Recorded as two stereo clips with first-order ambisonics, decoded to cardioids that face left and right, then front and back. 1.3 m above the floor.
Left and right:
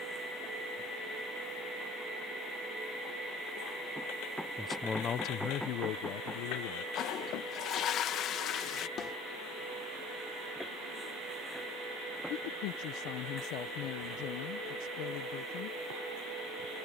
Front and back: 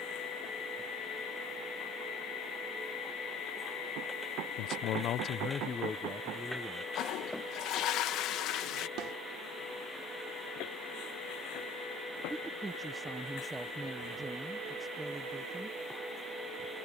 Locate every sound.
4.6 s a man speaking: 5° left; by 6.8 s 90° left
7.0 s a toilet flushing: 40° left
9.0 s a snare drum: 145° left
12.3 s a woman speaking: 100° left